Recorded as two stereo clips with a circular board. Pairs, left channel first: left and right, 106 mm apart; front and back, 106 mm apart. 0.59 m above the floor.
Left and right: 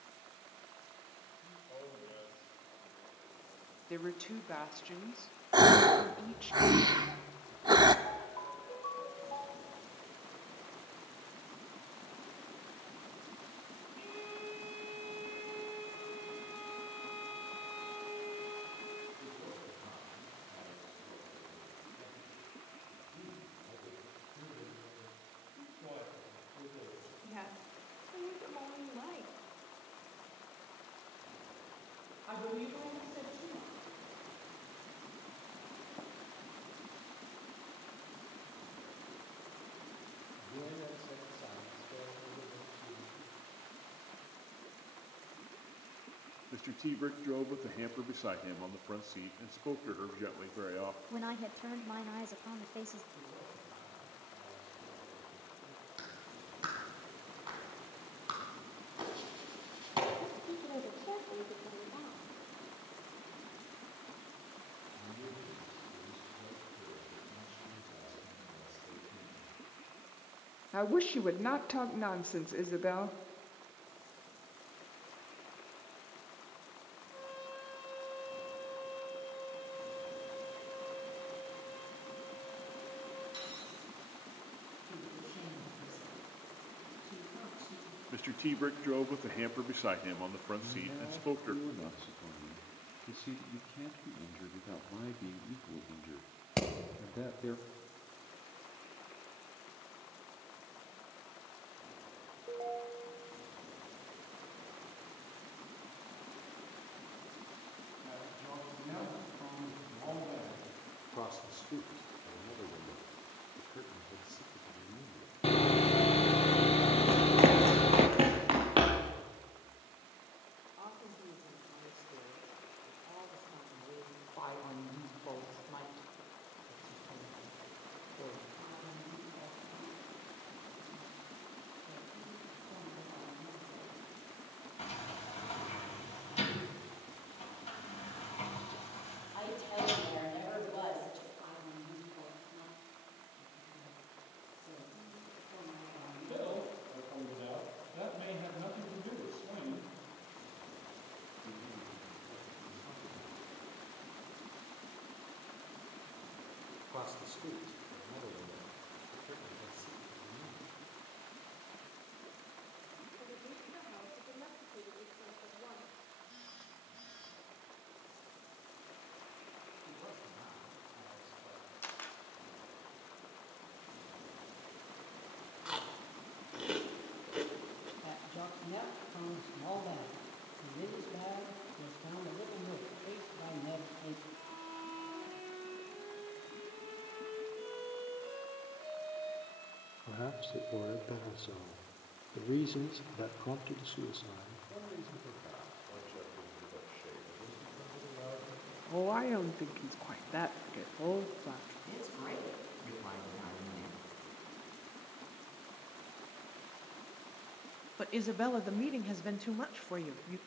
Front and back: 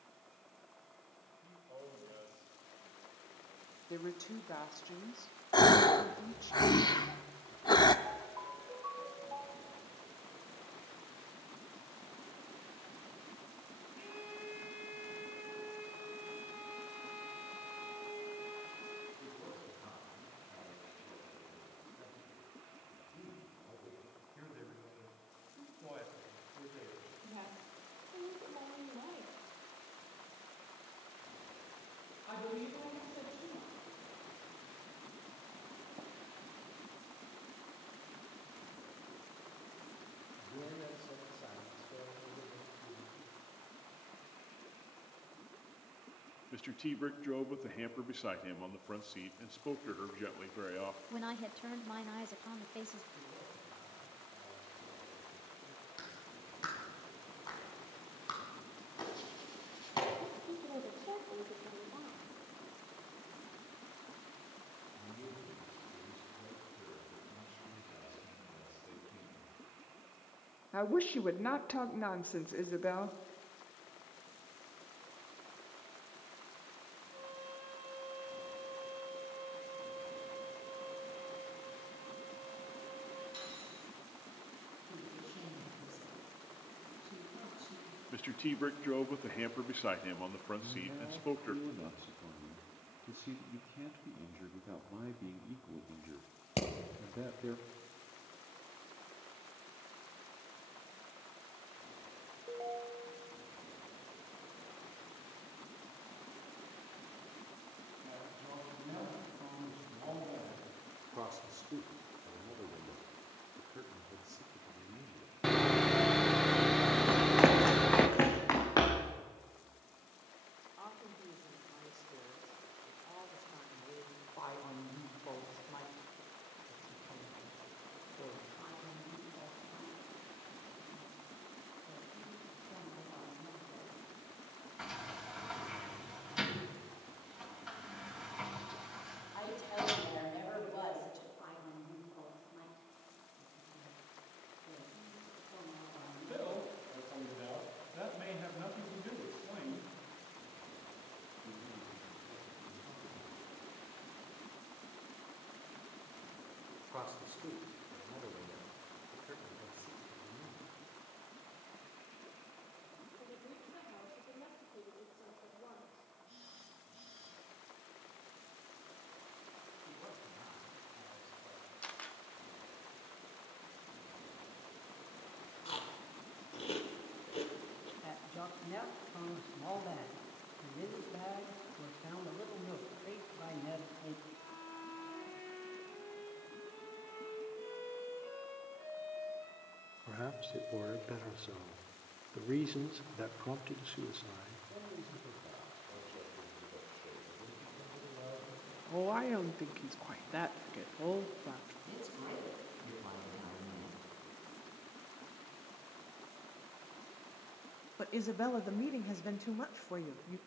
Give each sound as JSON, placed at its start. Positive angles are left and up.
{"t": 1.4, "sound": "a man speaking", "azimuth_deg": 130, "distance_m": 2.5}
{"t": 3.9, "sound": "a woman speaking", "azimuth_deg": 10, "distance_m": 0.9}
{"t": 5.5, "sound": "a gasp", "azimuth_deg": -45, "distance_m": 0.6}
{"t": 8.1, "sound": "a ringtone", "azimuth_deg": 115, "distance_m": 2.0}
{"t": 14.0, "sound": "a violin", "azimuth_deg": 105, "distance_m": 3.0}
{"t": 19.2, "sound": "a man speaking", "azimuth_deg": -95, "distance_m": 6.5}
{"t": 24.4, "sound": "a man speaking", "azimuth_deg": -95, "distance_m": 3.5}
{"t": 27.2, "sound": "a woman speaking", "azimuth_deg": -175, "distance_m": 2.0}
{"t": 32.3, "sound": "a woman speaking", "azimuth_deg": -25, "distance_m": 3.0}
{"t": 36.0, "sound": "tapping", "azimuth_deg": 160, "distance_m": 0.7}
{"t": 40.4, "sound": "a man speaking", "azimuth_deg": 45, "distance_m": 2.0}
{"t": 46.5, "sound": "a man speaking", "azimuth_deg": -80, "distance_m": 0.6}
{"t": 51.1, "sound": "a woman speaking", "azimuth_deg": -110, "distance_m": 0.7}
{"t": 53.1, "sound": "a man speaking", "azimuth_deg": -130, "distance_m": 9.0}
{"t": 56.0, "sound": "a clap", "azimuth_deg": -50, "distance_m": 3.5}
{"t": 60.2, "sound": "a woman speaking", "azimuth_deg": 135, "distance_m": 1.5}
{"t": 64.9, "sound": "a man speaking", "azimuth_deg": -70, "distance_m": 6.0}
{"t": 70.7, "sound": "a woman speaking", "azimuth_deg": 40, "distance_m": 0.7}
{"t": 77.1, "sound": "a trumpet", "azimuth_deg": -170, "distance_m": 7.0}
{"t": 83.3, "sound": "cutlery clinking", "azimuth_deg": -135, "distance_m": 4.5}
{"t": 84.9, "sound": "a woman speaking", "azimuth_deg": -160, "distance_m": 5.5}
{"t": 88.1, "sound": "a man speaking", "azimuth_deg": -55, "distance_m": 0.6}
{"t": 90.5, "sound": "a man speaking", "azimuth_deg": 145, "distance_m": 0.9}
{"t": 96.6, "sound": "hammering", "azimuth_deg": 5, "distance_m": 2.0}
{"t": 102.5, "sound": "a ringtone", "azimuth_deg": -125, "distance_m": 1.4}
{"t": 108.0, "sound": "a man speaking", "azimuth_deg": -155, "distance_m": 4.5}
{"t": 111.1, "sound": "a man speaking", "azimuth_deg": 130, "distance_m": 1.3}
{"t": 115.4, "sound": "sawing", "azimuth_deg": 85, "distance_m": 0.7}
{"t": 117.1, "sound": "running footsteps", "azimuth_deg": -110, "distance_m": 2.0}
{"t": 120.8, "sound": "a woman speaking", "azimuth_deg": -85, "distance_m": 1.9}
{"t": 124.4, "sound": "a woman speaking", "azimuth_deg": 50, "distance_m": 1.9}
{"t": 128.6, "sound": "a woman speaking", "azimuth_deg": -85, "distance_m": 3.0}
{"t": 134.8, "sound": "a sliding door", "azimuth_deg": 95, "distance_m": 2.5}
{"t": 139.3, "sound": "a woman speaking", "azimuth_deg": 50, "distance_m": 5.0}
{"t": 141.4, "sound": "a woman speaking", "azimuth_deg": -60, "distance_m": 8.5}
{"t": 146.3, "sound": "a man speaking", "azimuth_deg": -105, "distance_m": 4.0}
{"t": 151.4, "sound": "a man speaking", "azimuth_deg": 165, "distance_m": 4.5}
{"t": 156.9, "sound": "a man speaking", "azimuth_deg": -110, "distance_m": 2.5}
{"t": 163.2, "sound": "a woman speaking", "azimuth_deg": 25, "distance_m": 1.9}
{"t": 166.3, "sound": "a phone buzzing", "azimuth_deg": 170, "distance_m": 7.0}
{"t": 169.8, "sound": "a man speaking", "azimuth_deg": -120, "distance_m": 4.0}
{"t": 171.8, "sound": "a camera shutter", "azimuth_deg": 55, "distance_m": 1.2}
{"t": 175.7, "sound": "chewing", "azimuth_deg": -10, "distance_m": 1.7}
{"t": 178.0, "sound": "a man speaking", "azimuth_deg": 75, "distance_m": 2.5}
{"t": 184.2, "sound": "a violin", "azimuth_deg": -65, "distance_m": 8.5}
{"t": 190.1, "sound": "a man speaking", "azimuth_deg": 105, "distance_m": 0.9}
{"t": 194.7, "sound": "a man speaking", "azimuth_deg": 165, "distance_m": 3.0}
{"t": 198.9, "sound": "a woman speaking", "azimuth_deg": 115, "distance_m": 0.6}
{"t": 201.8, "sound": "a man speaking", "azimuth_deg": 155, "distance_m": 5.0}
{"t": 208.0, "sound": "a woman speaking", "azimuth_deg": 10, "distance_m": 0.6}